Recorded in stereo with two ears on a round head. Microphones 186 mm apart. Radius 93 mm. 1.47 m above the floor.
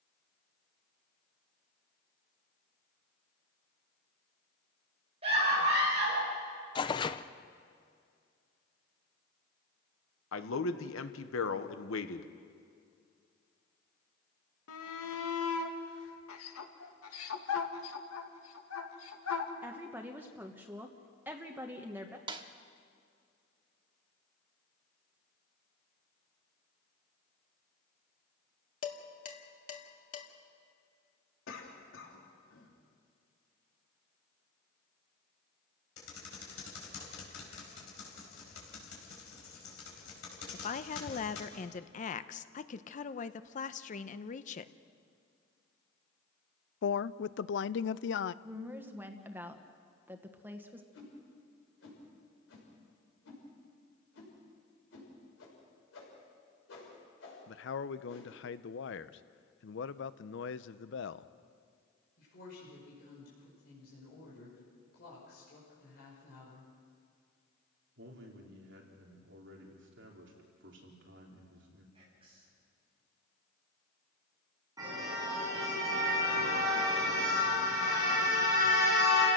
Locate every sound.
5.2 s a scream: 30° right (ahead or behind), 5.5 m; by 6.3 s 40° right (ahead or behind), 5.5 m
6.8 s tearing paper: 25° left (ahead or behind), 0.6 m
10.3 s a man speaking: 75° left (ahead or behind), 1.2 m
14.7 s a shout: 85° left, 2.5 m
19.6 s a woman speaking: 10° right (ahead or behind), 1.1 m
22.3 s a snare drum: 25° right (ahead or behind), 1.1 m
28.8 s dishes clattering: 45° left (ahead or behind), 1.9 m
31.5 s a cough: 75° left (ahead or behind), 3.5 m
36.0 s typing on a keyboard: 80° left, 5 m
40.5 s a woman speaking: 40° left (ahead or behind), 0.7 m
46.8 s a woman speaking: 65° left (ahead or behind), 0.6 m
48.4 s a woman speaking: 10° right (ahead or behind), 1.5 m
50.9 s a whoosh: 70° left (ahead or behind), 7 m
57.5 s a man speaking: 65° left (ahead or behind), 0.7 m
62.2 s a woman speaking: 55° left (ahead or behind), 6 m
68.0 s a man speaking: 65° right (ahead or behind), 3.5 m
71.9 s whispering: 30° right (ahead or behind), 9.5 m
74.8 s a car horn: 20° right (ahead or behind), 7 m